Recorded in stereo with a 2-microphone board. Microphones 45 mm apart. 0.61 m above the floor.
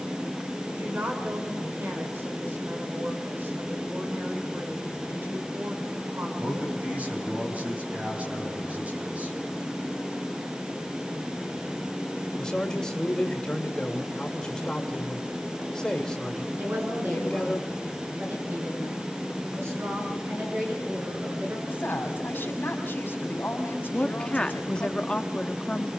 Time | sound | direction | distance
0.7 | a woman speaking | 55° right (ahead or behind) | 3 m
6.4 | a man speaking | 35° right (ahead or behind) | 4.5 m
12.4 | a man speaking | 15° left (ahead or behind) | 1.9 m
16.6 | a woman speaking | 60° right (ahead or behind) | 8 m
21.7 | a woman speaking | 45° left (ahead or behind) | 5.5 m
23.9 | a woman speaking | 20° left (ahead or behind) | 0.9 m